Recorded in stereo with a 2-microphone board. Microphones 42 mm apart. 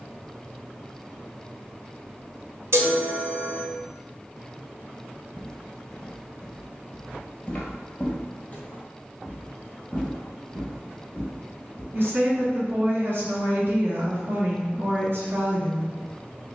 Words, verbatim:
You say that the boy has no idea of money or its value.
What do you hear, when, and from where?
2.7 s a chime: 75° right (ahead or behind), 1.0 m
5.4 s footsteps: centre (ahead or behind), 1.0 m; by 11.8 s 25° left (ahead or behind), 3.5 m
11.9 s a woman speaking: 60° right (ahead or behind), 1.8 m